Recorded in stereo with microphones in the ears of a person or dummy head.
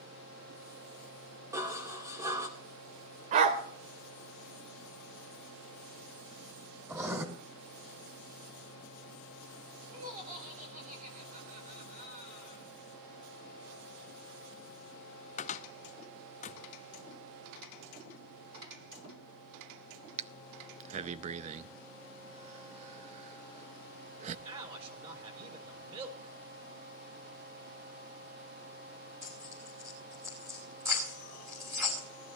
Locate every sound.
1.5 s dishes clattering: 15° right (ahead or behind), 1.8 m
3.3 s a dog barking: 40° right (ahead or behind), 1.4 m
6.9 s writing: 15° right (ahead or behind), 2.5 m
9.9 s laughter: 45° right (ahead or behind), 3.5 m
15.4 s a cupboard door: 35° left (ahead or behind), 0.6 m
20.2 s breathing: 40° right (ahead or behind), 0.5 m
24.4 s a man speaking: 35° right (ahead or behind), 3 m
29.2 s tearing paper: 15° right (ahead or behind), 3.5 m